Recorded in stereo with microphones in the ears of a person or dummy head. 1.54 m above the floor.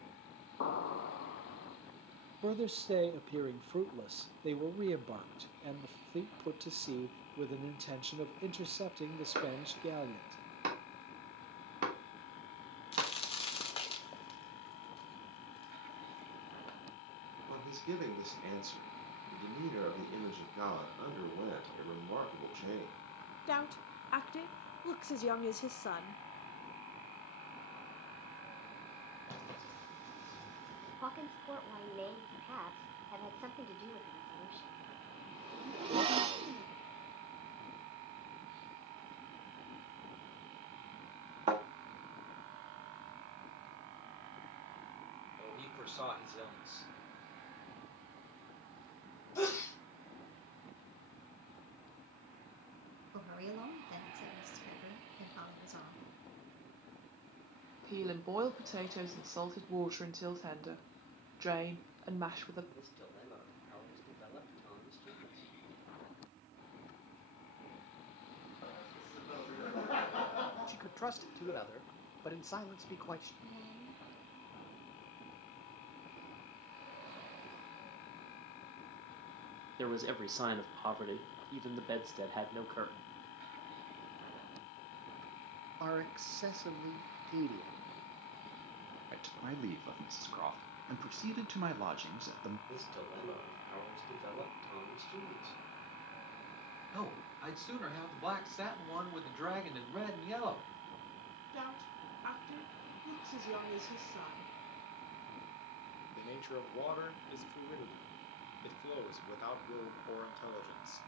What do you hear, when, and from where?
0.6 s an explosion: 55° left (ahead or behind), 0.6 m
2.4 s a man speaking: 35° right (ahead or behind), 0.5 m
9.3 s chopping: 45° right (ahead or behind), 2.5 m
12.9 s a crack: 25° left (ahead or behind), 0.8 m
17.5 s a man speaking: 70° right (ahead or behind), 1.5 m
23.5 s a woman speaking: 50° left (ahead or behind), 0.6 m
29.3 s footsteps: 10° right (ahead or behind), 3 m; by 30.9 s 15° right (ahead or behind), 4 m
31.0 s a woman speaking: 10° right (ahead or behind), 1.0 m
35.3 s a zipper: 30° right (ahead or behind), 0.5 m
41.5 s a thud: 30° right (ahead or behind), 1.3 m
45.4 s a man speaking: 10° right (ahead or behind), 4.5 m
49.4 s a sneeze: 20° left (ahead or behind), 4 m
53.1 s a woman speaking: 85° right, 2.0 m
57.8 s a woman speaking: 20° right (ahead or behind), 0.8 m
62.7 s a man speaking: 10° left (ahead or behind), 4 m
68.6 s laughter: 35° left (ahead or behind), 1.1 m
70.7 s a man speaking: 10° left (ahead or behind), 0.6 m
73.4 s a woman speaking: 20° left (ahead or behind), 3.5 m
79.8 s a man speaking: 20° right (ahead or behind), 1.2 m
85.8 s a man speaking: 70° right (ahead or behind), 0.6 m
89.1 s a man speaking: 40° right (ahead or behind), 0.5 m
92.7 s a man speaking: 15° right (ahead or behind), 4.5 m
96.9 s a man speaking: 5° right (ahead or behind), 3 m
101.5 s a woman speaking: 80° right, 2.5 m
106.2 s a man speaking: 65° left (ahead or behind), 1.3 m